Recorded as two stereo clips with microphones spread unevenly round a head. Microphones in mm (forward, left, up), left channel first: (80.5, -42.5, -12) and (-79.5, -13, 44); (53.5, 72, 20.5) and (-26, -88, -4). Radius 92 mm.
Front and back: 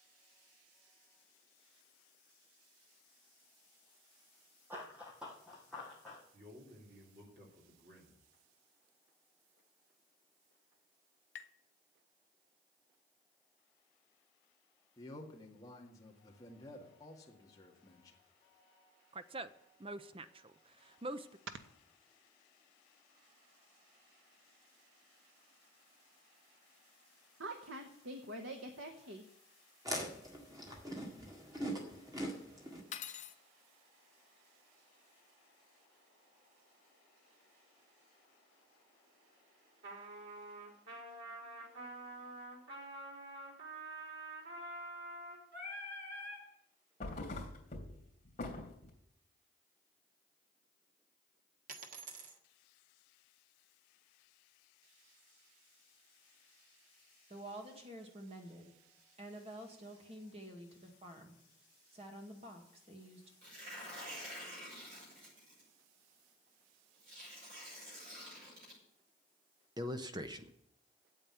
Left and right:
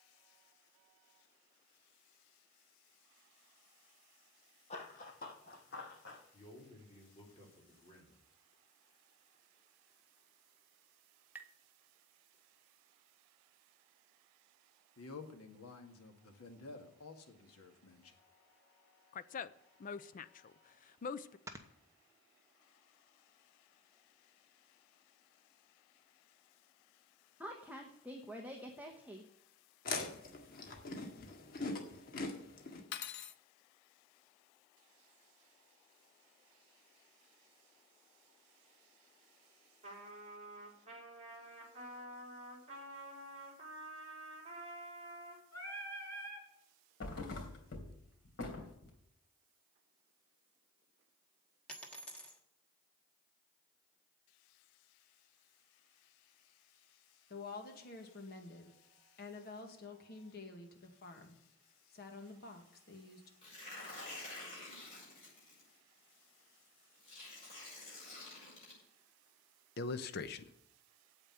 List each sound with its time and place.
4.7 s running footsteps: 105° left, 2.5 m; by 6.2 s 85° left, 4 m
6.3 s a man speaking: 125° left, 3.5 m
11.3 s tapping: 35° right, 0.8 m
15.0 s a man speaking: 65° left, 2.0 m
19.1 s a woman speaking: 100° left, 0.5 m
21.5 s snoring: 175° left, 1.0 m
27.4 s a woman speaking: 160° left, 1.0 m
29.9 s chewing: 105° left, 1.8 m
32.9 s cutlery clinking: 50° left, 0.8 m
39.8 s a trumpet: 175° right, 3.5 m
45.5 s singing: 140° left, 8 m
47.0 s a thud: 55° left, 3 m
51.7 s a dropped coin: 145° left, 1.2 m
57.3 s a woman speaking: 105° left, 2.0 m
63.4 s tearing paper: 125° left, 7 m
69.8 s a man speaking: 100° left, 0.9 m